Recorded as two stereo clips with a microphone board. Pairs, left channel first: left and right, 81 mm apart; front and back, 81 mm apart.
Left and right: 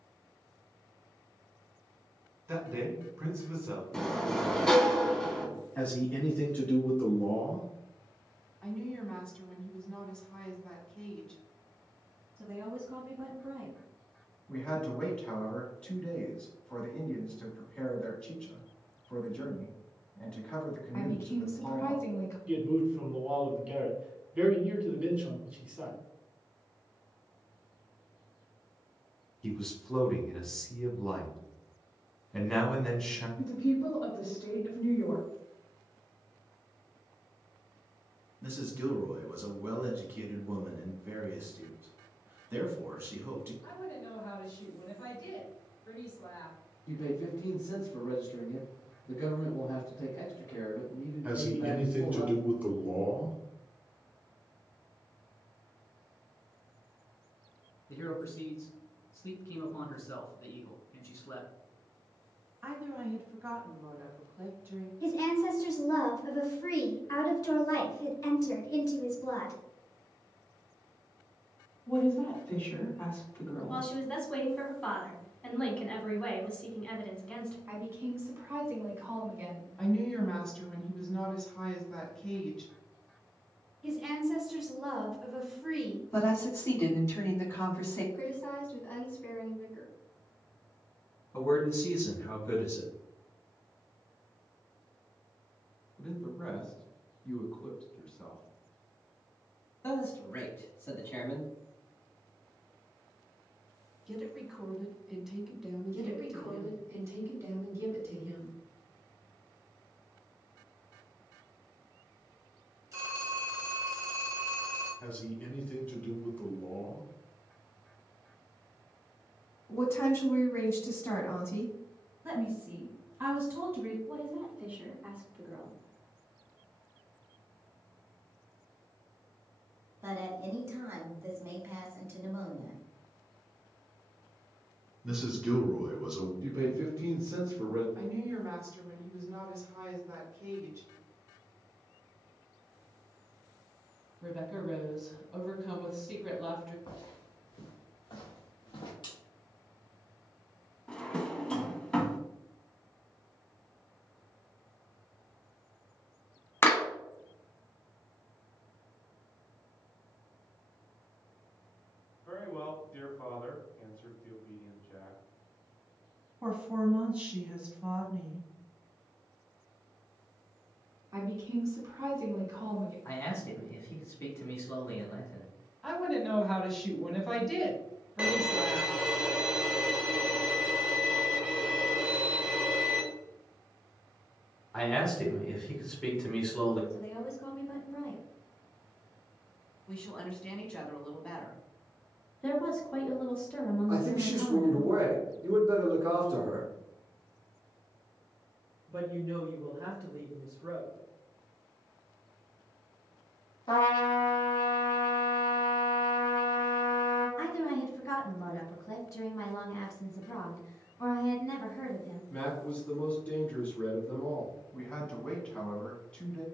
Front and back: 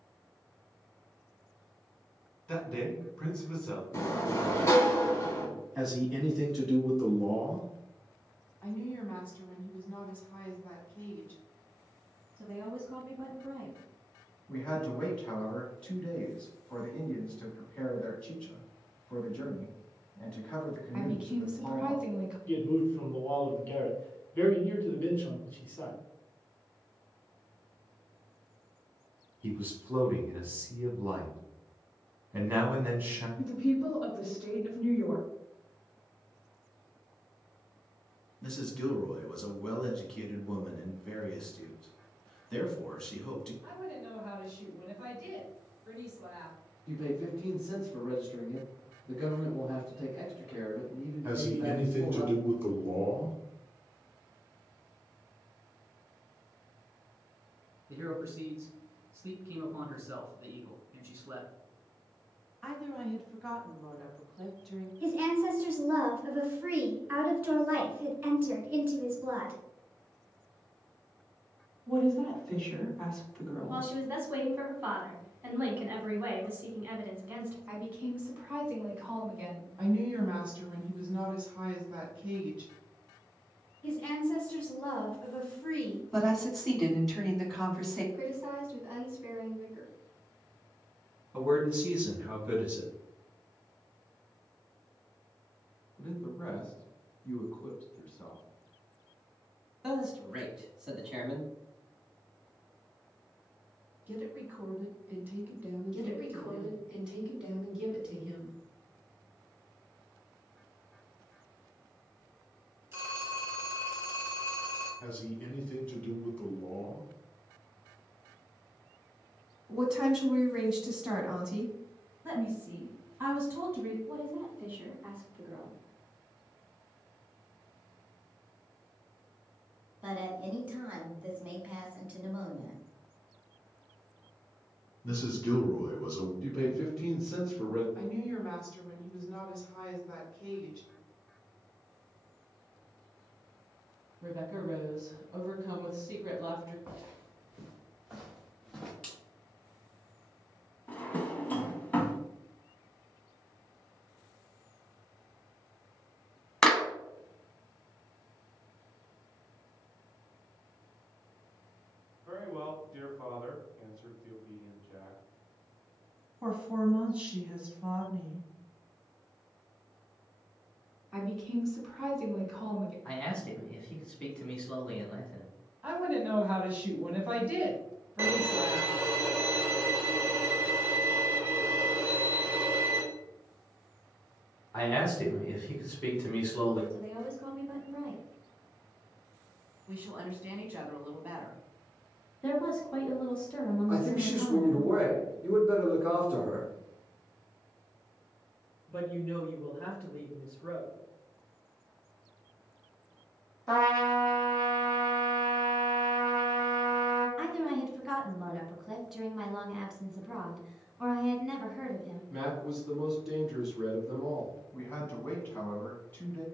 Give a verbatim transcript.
That day, Prince Vassell. Has he anything to do with the law? I knew your master when he was not as high as that cage. So they always called me Button Bright. We had to wait, however, two days for the Indians to prepare their chicha for the journey and to cover the canoes. I became surprisingly. He had moved from the wall of the garret, very near to the bench on which he sat. He was floating in a sea of light, and now and then shining. The people of the state of New York. Missus Gilroy was a well-educated woman and very astute. Therefore, she hoped to... I wouldn't know how to shoot one if I did. Bernice laughed. You pay fifteen cents for registering it. The government will have to take extra care of it and even... Has he anything to do with the law? The hero proceeds. Sleep came upon herself, the eagle, and she slept. Either I had forgotten Lord Applecliff during... His ancestors' love of a free, out-of-door life had entered into his blood. What is that, Fisher? Asked the girl. While she was thus waiting for her father, and Link in every way was seeking evidence against her, I became surprisingly calm again. I knew your master when he was not as high as that cage. His ancestors' love of a free... But I succeeded in turning the conversation... Criticized with unsparing rigor. A word in season, how good is it? But in the rest, you equipped yourself. First rate, said the chairman. Get it recorded and take it down and Get give it, it recorded to him. and take it down and give it to him. Has he anything to do with the law? What time shall we arrange to start, Auntie? Let me see. I was told to read... What is that, Fisher? Asked the girl. But at any time, this may pass into pneumonia. Missus Gilroy was a... You pay fifteen cents for red... I knew your master when he was not as high as that cage. Rebecca rose, overcome with secret laughter. Very well, dear father, answered the obedient Jack. For four months she has fought me. I became surprisingly calm again. I asked him if he could speak to me slowly in Latin. I wouldn't know how to shoot one if I did. Bernice laughed. I asked him if he could speak to me slowly. So they always called me Button Bright. We shall understand each other a little better. There was quite a little stir among the I think she's wounded away. You had better look after her. But you know you will have to leave Miss Rowe. Either I had forgotten Lord Applecliff during my long absence abroad, or I had never heard of him. Matt was the most dangerous red of them all. We had to wait, however, two days.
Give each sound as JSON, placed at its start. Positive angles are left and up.
{"t": 2.5, "sound": "a man speaking", "azimuth_deg": -70, "distance_m": 1.6}
{"t": 3.9, "sound": "a sliding door", "azimuth_deg": 15, "distance_m": 0.8}
{"t": 5.8, "sound": "a man speaking", "azimuth_deg": 95, "distance_m": 1.2}
{"t": 8.6, "sound": "a woman speaking", "azimuth_deg": 25, "distance_m": 1.1}
{"t": 12.4, "sound": "a woman speaking", "azimuth_deg": -130, "distance_m": 2.0}
{"t": 14.5, "sound": "a man speaking", "azimuth_deg": 45, "distance_m": 1.1}
{"t": 20.9, "sound": "a woman speaking", "azimuth_deg": 110, "distance_m": 1.2}
{"t": 22.5, "sound": "a man speaking", "azimuth_deg": -35, "distance_m": 1.1}
{"t": 29.4, "sound": "a man speaking", "azimuth_deg": 160, "distance_m": 1.1}
{"t": 33.4, "sound": "a woman speaking", "azimuth_deg": 100, "distance_m": 1.9}
{"t": 38.4, "sound": "a man speaking", "azimuth_deg": -70, "distance_m": 1.1}
{"t": 43.6, "sound": "a woman speaking", "azimuth_deg": 100, "distance_m": 2.0}
{"t": 46.9, "sound": "a man speaking", "azimuth_deg": 95, "distance_m": 1.8}
{"t": 51.2, "sound": "a man speaking", "azimuth_deg": -145, "distance_m": 1.4}
{"t": 57.9, "sound": "a man speaking", "azimuth_deg": 125, "distance_m": 1.7}
{"t": 62.6, "sound": "a woman speaking", "azimuth_deg": -85, "distance_m": 1.1}
{"t": 65.0, "sound": "a woman speaking", "azimuth_deg": 115, "distance_m": 1.8}
{"t": 71.9, "sound": "a woman speaking", "azimuth_deg": 75, "distance_m": 1.7}
{"t": 73.7, "sound": "a woman speaking", "azimuth_deg": 150, "distance_m": 1.2}
{"t": 77.7, "sound": "a woman speaking", "azimuth_deg": -125, "distance_m": 1.4}
{"t": 79.8, "sound": "a woman speaking", "azimuth_deg": 150, "distance_m": 1.1}
{"t": 83.8, "sound": "a woman speaking", "azimuth_deg": -15, "distance_m": 1.0}
{"t": 86.1, "sound": "a woman speaking", "azimuth_deg": 85, "distance_m": 1.7}
{"t": 88.1, "sound": "a woman speaking", "azimuth_deg": 135, "distance_m": 1.8}
{"t": 91.3, "sound": "a man speaking", "azimuth_deg": 115, "distance_m": 2.0}
{"t": 96.0, "sound": "a man speaking", "azimuth_deg": 30, "distance_m": 1.0}
{"t": 99.8, "sound": "a man speaking", "azimuth_deg": 105, "distance_m": 1.3}
{"t": 104.1, "sound": "a woman speaking", "azimuth_deg": -170, "distance_m": 1.0}
{"t": 105.9, "sound": "a woman speaking", "azimuth_deg": -105, "distance_m": 1.9}
{"t": 112.9, "sound": "a phone ringing", "azimuth_deg": -125, "distance_m": 1.7}
{"t": 115.0, "sound": "a man speaking", "azimuth_deg": 50, "distance_m": 1.2}
{"t": 119.7, "sound": "a woman speaking", "azimuth_deg": 105, "distance_m": 1.1}
{"t": 122.2, "sound": "a woman speaking", "azimuth_deg": -135, "distance_m": 1.9}
{"t": 124.1, "sound": "a woman speaking", "azimuth_deg": -140, "distance_m": 1.3}
{"t": 130.0, "sound": "a woman speaking", "azimuth_deg": -120, "distance_m": 1.3}
{"t": 135.0, "sound": "a man speaking", "azimuth_deg": -20, "distance_m": 1.2}
{"t": 136.4, "sound": "a man speaking", "azimuth_deg": -85, "distance_m": 1.4}
{"t": 137.9, "sound": "a woman speaking", "azimuth_deg": -75, "distance_m": 1.6}
{"t": 144.2, "sound": "a woman speaking", "azimuth_deg": -175, "distance_m": 1.4}
{"t": 146.9, "sound": "footsteps", "azimuth_deg": 110, "distance_m": 2.0}
{"t": 149.0, "sound": "a crack", "azimuth_deg": 80, "distance_m": 1.2}
{"t": 150.9, "sound": "a drawer", "azimuth_deg": 30, "distance_m": 0.5}
{"t": 156.6, "sound": "a clap", "azimuth_deg": 70, "distance_m": 0.8}
{"t": 162.2, "sound": "a man speaking", "azimuth_deg": 110, "distance_m": 1.5}
{"t": 166.4, "sound": "a woman speaking", "azimuth_deg": -130, "distance_m": 1.0}
{"t": 171.1, "sound": "a woman speaking", "azimuth_deg": -90, "distance_m": 1.8}
{"t": 173.1, "sound": "a man speaking", "azimuth_deg": 70, "distance_m": 1.2}
{"t": 175.8, "sound": "a woman speaking", "azimuth_deg": 170, "distance_m": 1.1}
{"t": 178.2, "sound": "a violin", "azimuth_deg": -155, "distance_m": 0.8}
{"t": 184.7, "sound": "a man speaking", "azimuth_deg": 30, "distance_m": 1.4}
{"t": 186.9, "sound": "a woman speaking", "azimuth_deg": 125, "distance_m": 1.7}
{"t": 189.9, "sound": "a woman speaking", "azimuth_deg": 150, "distance_m": 1.0}
{"t": 192.4, "sound": "a woman speaking", "azimuth_deg": 45, "distance_m": 1.1}
{"t": 193.9, "sound": "a man speaking", "azimuth_deg": -120, "distance_m": 1.9}
{"t": 198.9, "sound": "a woman speaking", "azimuth_deg": -65, "distance_m": 1.7}
{"t": 203.7, "sound": "a trumpet", "azimuth_deg": 85, "distance_m": 1.8}
{"t": 207.4, "sound": "a woman speaking", "azimuth_deg": 95, "distance_m": 1.3}
{"t": 212.3, "sound": "a man speaking", "azimuth_deg": 100, "distance_m": 1.5}
{"t": 214.7, "sound": "a man speaking", "azimuth_deg": 25, "distance_m": 1.8}